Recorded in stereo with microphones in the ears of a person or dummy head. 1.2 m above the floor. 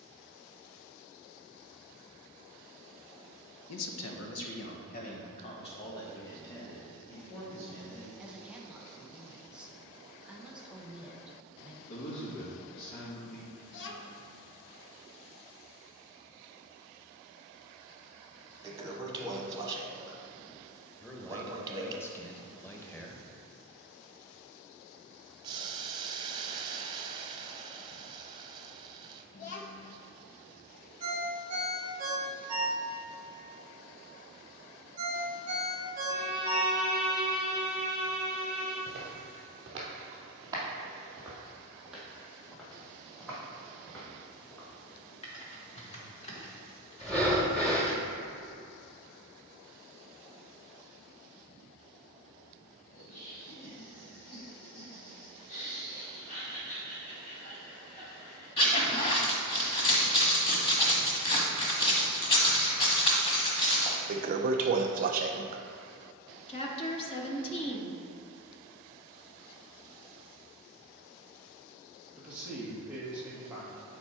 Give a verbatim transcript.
In September, Mister Young, having accomplished all that he had intended, informed his family. As a catalog for remakes, I must omit many Elizabeth silently virtual flashing. Her light pale one point two eight. skin, light hair. The Gerber toilet flushing. Chapter seventeen. The perceived is, in fact,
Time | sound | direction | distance
3.7 | a man speaking | 75° left (ahead or behind) | 1.1 m
8.2 | a woman speaking | 5° right (ahead or behind) | 1.0 m
11.9 | a man speaking | 70° left (ahead or behind) | 1.9 m
13.7 | a child speaking | 60° left (ahead or behind) | 1.0 m
18.6 | a toilet flushing | 20° right (ahead or behind) | 1.0 m
21.0 | a man speaking | 15° left (ahead or behind) | 1.1 m
25.4 | boiling | 25° right (ahead or behind) | 0.8 m
29.3 | a child speaking | 45° left (ahead or behind) | 0.5 m
31.0 | a ringtone | 40° right (ahead or behind) | 1.8 m
36.1 | a violin | 55° left (ahead or behind) | 2.5 m
38.9 | footsteps | 35° right (ahead or behind) | 1.7 m
45.2 | typing on a keyboard | 35° left (ahead or behind) | 1.1 m
47.0 | breathing | 10° left (ahead or behind) | 1.2 m
52.9 | laughter | 40° left (ahead or behind) | 1.4 m
58.6 | a zipper | 30° left (ahead or behind) | 1.2 m
64.1 | a toilet flushing | 45° right (ahead or behind) | 0.5 m
66.5 | a woman speaking | 30° left (ahead or behind) | 0.9 m
72.2 | a man speaking | 5° right (ahead or behind) | 2 m